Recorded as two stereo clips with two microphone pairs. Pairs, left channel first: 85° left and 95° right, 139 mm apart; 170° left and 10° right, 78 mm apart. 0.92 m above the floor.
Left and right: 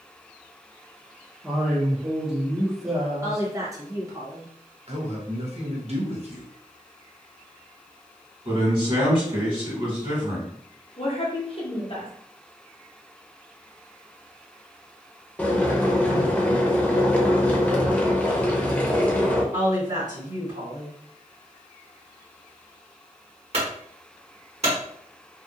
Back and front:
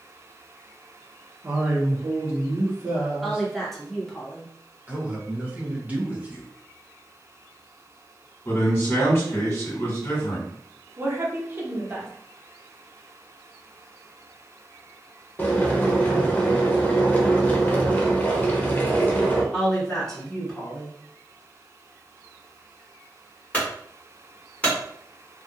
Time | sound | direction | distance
1.4 | a man speaking | 15° right | 0.9 m
3.2 | a woman speaking | 105° right | 0.8 m
4.9 | a man speaking | 75° right | 0.8 m
8.4 | a man speaking | 135° right | 1.6 m
11.0 | a woman speaking | 45° left | 1.0 m
15.4 | boiling | 150° left | 0.6 m
19.5 | a woman speaking | 110° right | 1.5 m
23.5 | a clunk | 120° right | 1.5 m